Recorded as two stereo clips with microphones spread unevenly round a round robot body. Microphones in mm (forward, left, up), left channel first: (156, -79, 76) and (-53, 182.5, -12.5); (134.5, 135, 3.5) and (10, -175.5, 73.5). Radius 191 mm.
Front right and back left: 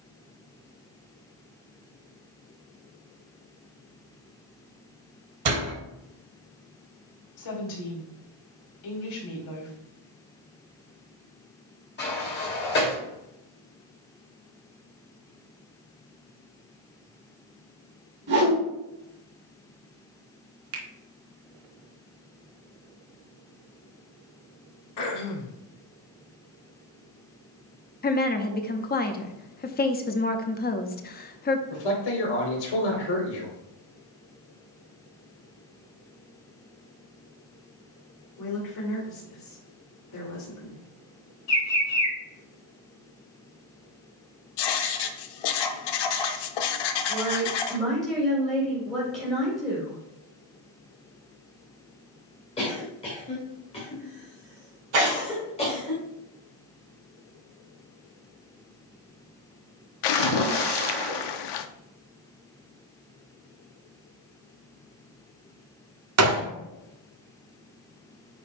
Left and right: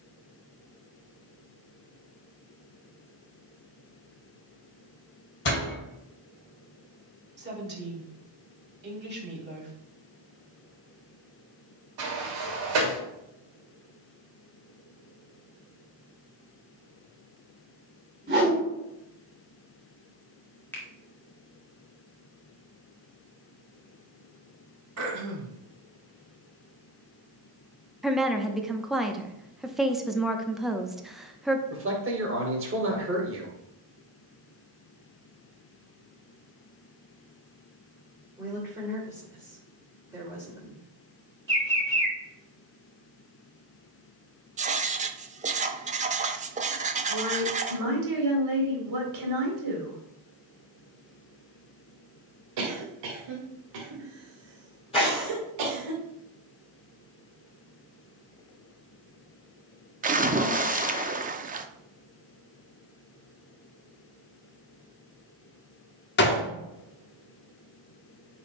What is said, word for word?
seventeen. English meatloaf. Her manner had become quieter. Her face was more composed. Her Reflect that your audience will not hurt you. We looked for nervousness. There was none. Why, my dear young lady, what can I do?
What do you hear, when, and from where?
5.5 s a door slam: 125° left, 3 m
7.4 s a woman speaking: 50° right, 4 m
12.0 s a sliding door: 120° right, 2.5 m
18.3 s a whoosh: 175° right, 4 m
20.7 s a finger snap: 140° left, 1.6 m
25.0 s throat clearing: 70° right, 1.6 m
28.0 s a woman speaking: 10° left, 0.8 m
31.7 s a man speaking: 55° right, 3 m
38.4 s a woman speaking: 25° right, 2.5 m
41.5 s a bird: 10° right, 2.5 m
44.6 s writing: 40° right, 0.7 m
47.1 s a woman speaking: 145° right, 3 m
52.6 s a cough: 130° right, 1.9 m
54.9 s tearing paper: 145° left, 3 m
60.0 s a splash: 40° right, 0.7 m
66.2 s a gunshot: 115° left, 1.0 m